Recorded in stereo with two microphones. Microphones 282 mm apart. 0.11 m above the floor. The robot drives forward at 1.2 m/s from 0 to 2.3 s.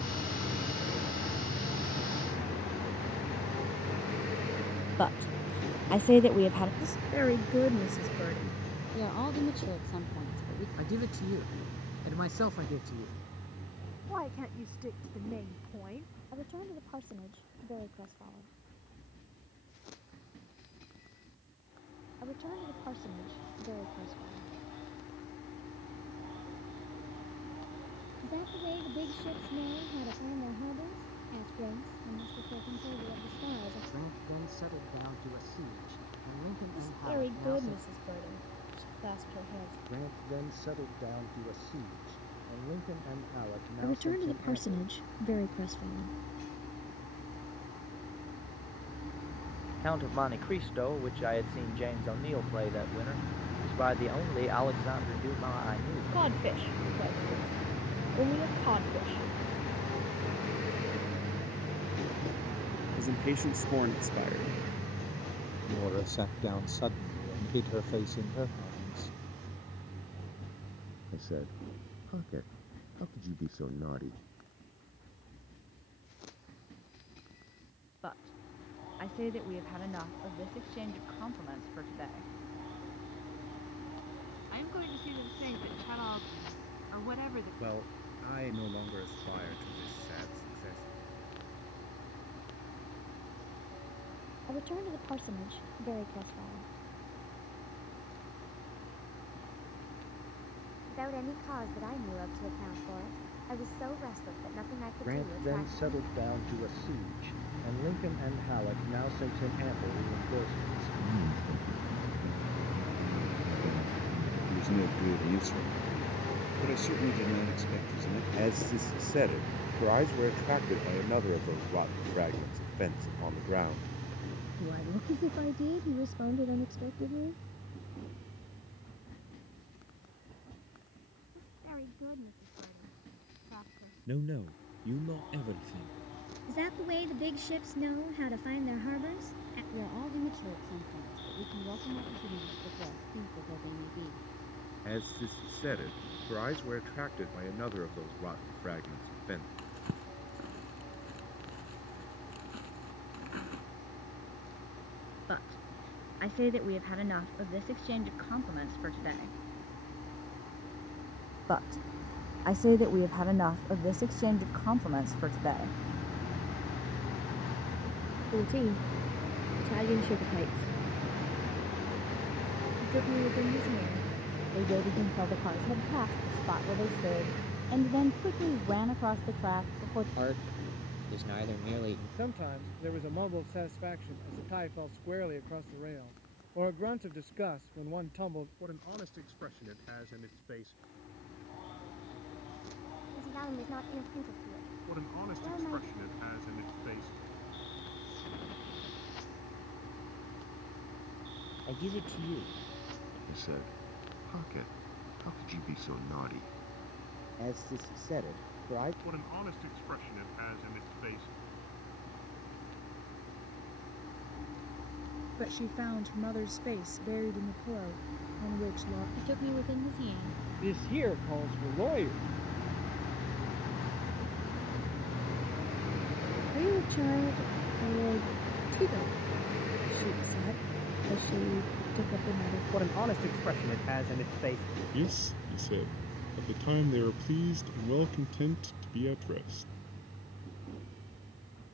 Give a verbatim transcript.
But I say that we have had this very good, Missus Birdie. We are all immature at some points, but we... I give it to you. And myself I give to you. Why can't you stick to the main point? I returned to the parsonage, very crestfallen. I returned to the parsonage, very crestfallen. Is that the way the big ships know how to find their harbors? Asked Grace, when Mister Perkin told her of the stars. Drink then settled down to a siege, and Lincoln and Howe... Very good, Missus Birdie. She clasped her hands. Grant then settled down to a siege, and Lincoln and Halleck now... I returned to the parsonage, very crestfallen. Count of Monte Cristo, which I had seen James O'Neill play that winter, was by the only Alexandre Dumas I knew. Codfish, replied the Duke. Only a codfish. His impatient scorn expired. Nora sat down suddenly and hid her face in her hands. I said, Pocket, how could you be so naughty? But I say that we have had enough of this exchange of compliments for today. I am going to see them safe at Chadalton, or whatever the... Well, I no longer aspire to this sad success. I returned to the parsonage, very crestfallen. Without any cause that I knew of to account for it, I was so restless that nothing I could Grant do attracted me. Grant then settled down to a siege, and Lincoln and Halleck now sent him ample reinforcements. Ryan sent me to speak to Anthony Abenaki. It was no good answering him, but I certainly did not expect his next... As Sissy said it, her eyes were attracted by another of those rotten fragments of fence upon the ground. Do I look as if I did? He responded unexpectedly. This is very good, Missus Birdie. She clasped her. No, no, you know everything. Is that the way the big ships know how to find their harbors? We are all immature at some points, but we can welcome opportunities for growth, painful though they may be. As Sissy said it, her eyes were attracted by another of those rotten fragments of fence. But I say that we have had enough of this exchange of compliments for today. But I say that we have had enough of this exchange of compliments for today. fourteen. Italian sugar cakes. He took me within his hand. They waited until the cars had passed the spot where they stood, and then quickly ran across the track before... Art is neither merely... Sometimes there was a mumble of satisfaction as the tie fell squarely across the rail, or a grunt of disgust when one tumbled. What an honest expression it has in its face. Missus Allen was not inattentive to it. What an honest well, expression my... it has in its face. I give it to you. I said, Pocket, how could you be so naughty? As Sissy said it, her eyes... What an honest expression it has in its face. But she found her mother's face buried in the pillow, on which Laura... He took me within his hand. This here calls for lawyers. Are you a child or a teetotum? She said, as she took up another... What an honest expression it has in its face. Yes, he said. At the time they were pleased and well content to be at rest.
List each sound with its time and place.
5.0 s a woman speaking: 5° left (ahead or behind)
6.8 s a woman speaking: 10° left (ahead or behind)
8.9 s a woman speaking: 20° left (ahead or behind)
10.8 s a man speaking: 55° right (ahead or behind)
14.1 s a woman speaking: 5° right (ahead or behind)
16.3 s a woman speaking: 15° right (ahead or behind)
22.2 s a woman speaking: 15° right (ahead or behind)
28.2 s a woman speaking: 35° right (ahead or behind)
33.9 s a man speaking: 70° right (ahead or behind)
36.8 s a woman speaking: 30° right (ahead or behind)
39.9 s a man speaking: 40° right (ahead or behind)
43.8 s a woman speaking: 25° left (ahead or behind)
49.8 s a man speaking: 5° left (ahead or behind)
56.1 s a woman speaking: 25° right (ahead or behind)
63.0 s a man speaking: 30° right (ahead or behind)
65.6 s a man speaking: 10° left (ahead or behind)
71.1 s a man speaking: 45° right (ahead or behind)
78.0 s a woman speaking: 5° right (ahead or behind)
84.5 s a woman speaking: 80° right
87.6 s a man speaking: 40° right (ahead or behind)
94.5 s a woman speaking: 5° right (ahead or behind)
100.9 s a woman speaking: 5° right (ahead or behind)
105.0 s a man speaking: 35° right (ahead or behind)
111.0 s a man speaking: 70° right (ahead or behind)
114.5 s a man speaking: 40° left (ahead or behind)
118.4 s a man speaking: 30° right (ahead or behind)
124.6 s a woman speaking: 45° right (ahead or behind)
131.3 s a woman speaking: 80° right
134.1 s a man speaking: 55° right (ahead or behind)
136.5 s a woman speaking: 45° right (ahead or behind)
139.7 s a woman speaking: 15° right (ahead or behind)
144.8 s a man speaking: 5° left (ahead or behind)
149.6 s a drawer: 60° right (ahead or behind)
155.3 s a woman speaking: 40° right (ahead or behind)
161.5 s a woman speaking: 15° right (ahead or behind)
168.3 s a woman speaking: 5° left (ahead or behind)
172.8 s a woman speaking: 35° right (ahead or behind)
174.5 s a woman speaking: 15° right (ahead or behind)
180.2 s a man speaking: 40° right (ahead or behind)
182.2 s a man speaking: 30° right (ahead or behind)
188.6 s a man speaking: 45° right (ahead or behind)
193.2 s a woman speaking: 10° left (ahead or behind)
194.9 s a man speaking: 75° right (ahead or behind)
201.7 s a man speaking: 30° left (ahead or behind)
203.3 s a man speaking: 85° right
207.4 s a man speaking: 25° right (ahead or behind)
209.0 s a man speaking: 75° right (ahead or behind)
215.4 s a woman speaking: 15° right (ahead or behind)
219.2 s a woman speaking: 55° right (ahead or behind)
220.6 s a woman speaking: 5° right (ahead or behind)
226.5 s a woman speaking: 5° left (ahead or behind)
232.7 s a man speaking: 10° left (ahead or behind)
234.9 s a man speaking: 55° right (ahead or behind)